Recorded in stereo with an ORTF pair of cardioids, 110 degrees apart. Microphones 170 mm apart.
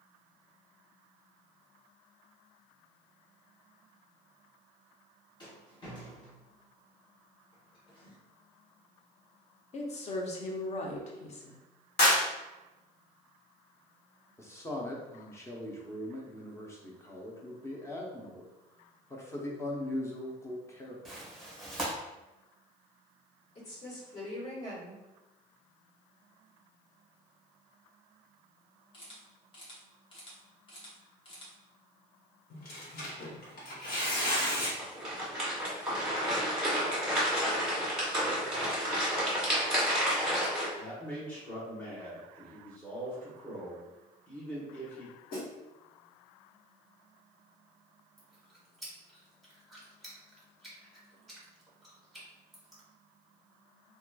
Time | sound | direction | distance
5.4 | a rattle | 30° left | 1.2 m
9.7 | a woman speaking | 40° left | 0.7 m
12.0 | a clap | 70° left | 1.3 m
14.4 | a man speaking | 15° left | 0.7 m
21.1 | tearing paper | straight ahead | 0.9 m
23.6 | a woman speaking | 40° left | 1.7 m
28.9 | a camera shutter | 35° left | 1.1 m
32.5 | tearing paper | 65° left | 1.2 m
34.8 | a rattle | 5° right | 1.5 m
40.8 | a man speaking | 10° left | 1.1 m
45.3 | a snare drum | 60° left | 1.2 m
48.2 | chewing | straight ahead | 1.3 m